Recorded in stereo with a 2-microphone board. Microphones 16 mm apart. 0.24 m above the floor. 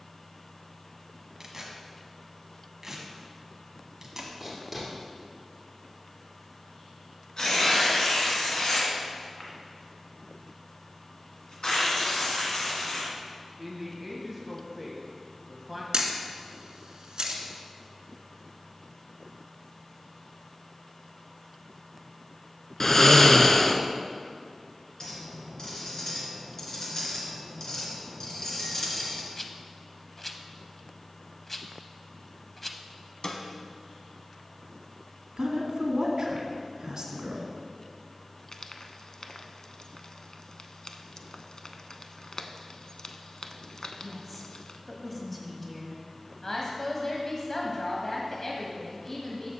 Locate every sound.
1.4 s tearing paper: 25° right (ahead or behind), 1.3 m
4.4 s writing: centre (ahead or behind), 3 m
7.4 s tearing paper: 60° left (ahead or behind), 2 m
13.6 s a man speaking: 10° right (ahead or behind), 1.6 m
15.9 s a camera shutter: 70° right (ahead or behind), 1.2 m
22.8 s snoring: 30° left (ahead or behind), 0.6 m
25.0 s a clink: 45° left (ahead or behind), 2 m
29.3 s a rattle: 20° left (ahead or behind), 0.5 m
33.2 s a snare drum: 45° left (ahead or behind), 0.8 m
35.4 s a woman speaking: 45° right (ahead or behind), 1.9 m
38.5 s frying: 55° left (ahead or behind), 0.5 m
44.0 s a woman speaking: centre (ahead or behind), 1.2 m
46.4 s a woman speaking: 25° left (ahead or behind), 1.1 m